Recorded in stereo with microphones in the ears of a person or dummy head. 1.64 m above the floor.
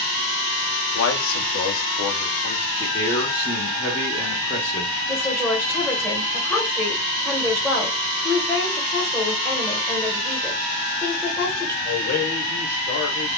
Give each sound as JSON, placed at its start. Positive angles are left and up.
{"t": 0.9, "sound": "a man speaking", "side_deg": 70, "distance_m": 0.9}
{"t": 2.8, "sound": "a man speaking", "side_deg": 20, "distance_m": 1.0}
{"t": 5.1, "sound": "a woman speaking", "side_deg": 5, "distance_m": 1.3}
{"t": 11.8, "sound": "a man speaking", "side_deg": 40, "distance_m": 0.9}